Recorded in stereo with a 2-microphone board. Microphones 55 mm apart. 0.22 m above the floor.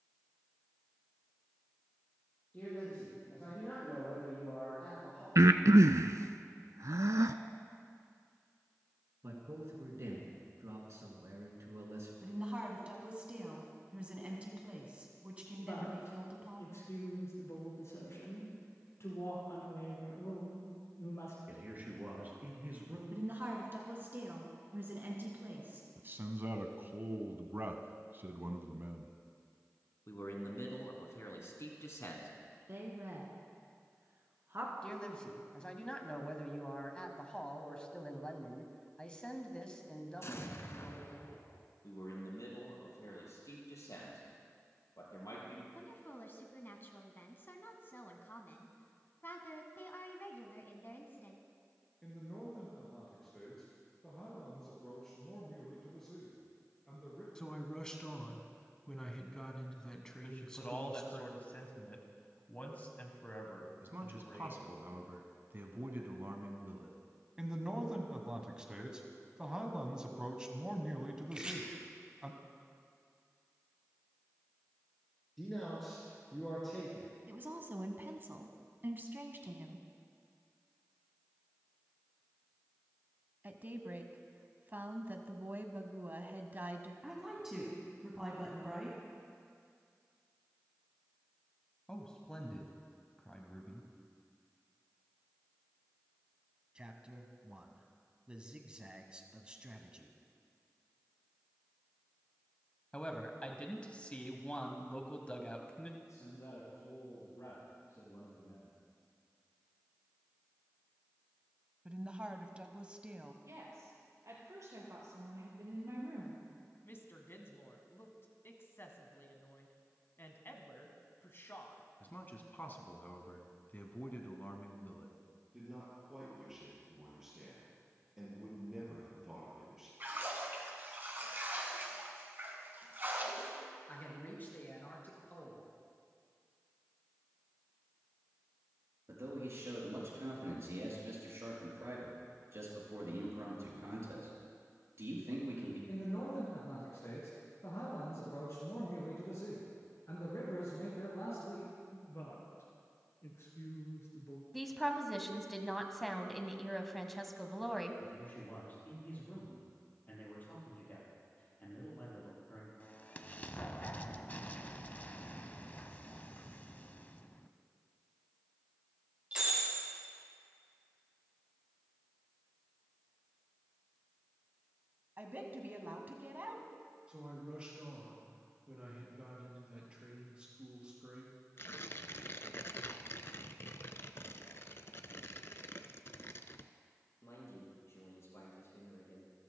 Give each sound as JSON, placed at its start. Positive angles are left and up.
{"t": 2.5, "sound": "a man speaking", "side_deg": 30, "distance_m": 6.0}
{"t": 5.3, "sound": "breathing", "side_deg": -70, "distance_m": 0.6}
{"t": 9.2, "sound": "a man speaking", "side_deg": -60, "distance_m": 3.5}
{"t": 12.2, "sound": "a woman speaking", "side_deg": -25, "distance_m": 2.0}
{"t": 15.6, "sound": "a woman speaking", "side_deg": 55, "distance_m": 7.5}
{"t": 21.5, "sound": "a man speaking", "side_deg": -35, "distance_m": 4.0}
{"t": 23.1, "sound": "a woman speaking", "side_deg": -40, "distance_m": 3.5}
{"t": 26.0, "sound": "a man speaking", "side_deg": -40, "distance_m": 1.2}
{"t": 30.1, "sound": "a man speaking", "side_deg": 55, "distance_m": 2.5}
{"t": 32.7, "sound": "a woman speaking", "side_deg": -50, "distance_m": 3.0}
{"t": 34.8, "sound": "a man speaking", "side_deg": 20, "distance_m": 1.6}
{"t": 40.2, "sound": "an explosion", "side_deg": 55, "distance_m": 1.1}
{"t": 41.8, "sound": "a man speaking", "side_deg": 75, "distance_m": 5.5}
{"t": 45.8, "sound": "a woman speaking", "side_deg": 40, "distance_m": 1.7}
{"t": 52.0, "sound": "a man speaking", "side_deg": 10, "distance_m": 4.0}
{"t": 57.4, "sound": "a man speaking", "side_deg": 10, "distance_m": 1.4}
{"t": 60.2, "sound": "a man speaking", "side_deg": 30, "distance_m": 1.8}
{"t": 63.8, "sound": "a man speaking", "side_deg": -40, "distance_m": 1.7}
{"t": 67.4, "sound": "a man speaking", "side_deg": -15, "distance_m": 1.8}
{"t": 71.3, "sound": "chopping", "side_deg": -20, "distance_m": 2.0}
{"t": 75.4, "sound": "a man speaking", "side_deg": 5, "distance_m": 3.0}
{"t": 77.3, "sound": "a woman speaking", "side_deg": -40, "distance_m": 1.5}
{"t": 83.4, "sound": "a woman speaking", "side_deg": -35, "distance_m": 1.3}
{"t": 87.0, "sound": "a woman speaking", "side_deg": -10, "distance_m": 2.0}
{"t": 91.9, "sound": "a man speaking", "side_deg": 15, "distance_m": 1.4}
{"t": 96.8, "sound": "a man speaking", "side_deg": -20, "distance_m": 1.4}
{"t": 102.9, "sound": "a man speaking", "side_deg": 20, "distance_m": 1.2}
{"t": 106.0, "sound": "a man speaking", "side_deg": 75, "distance_m": 6.0}
{"t": 111.8, "sound": "a woman speaking", "side_deg": -20, "distance_m": 1.0}
{"t": 113.5, "sound": "a woman speaking", "side_deg": -65, "distance_m": 5.0}
{"t": 116.8, "sound": "a woman speaking", "side_deg": 45, "distance_m": 1.8}
{"t": 122.0, "sound": "a man speaking", "side_deg": 35, "distance_m": 1.8}
{"t": 125.5, "sound": "a man speaking", "side_deg": -10, "distance_m": 5.0}
{"t": 130.0, "sound": "a splash", "side_deg": -35, "distance_m": 1.9}
{"t": 133.9, "sound": "a man speaking", "side_deg": 35, "distance_m": 4.0}
{"t": 139.1, "sound": "a man speaking", "side_deg": -55, "distance_m": 5.0}
{"t": 145.9, "sound": "a man speaking", "side_deg": 60, "distance_m": 3.0}
{"t": 152.1, "sound": "a woman speaking", "side_deg": 55, "distance_m": 3.0}
{"t": 154.5, "sound": "a woman speaking", "side_deg": 0, "distance_m": 1.2}
{"t": 158.0, "sound": "a man speaking", "side_deg": 30, "distance_m": 7.0}
{"t": 162.8, "sound": "an explosion", "side_deg": 30, "distance_m": 0.6}
{"t": 169.3, "sound": "breaking glass", "side_deg": -20, "distance_m": 4.0}
{"t": 175.2, "sound": "a woman speaking", "side_deg": -40, "distance_m": 1.7}
{"t": 177.1, "sound": "a man speaking", "side_deg": -20, "distance_m": 5.0}
{"t": 181.6, "sound": "tearing paper", "side_deg": 50, "distance_m": 0.6}
{"t": 187.2, "sound": "a man speaking", "side_deg": 55, "distance_m": 6.0}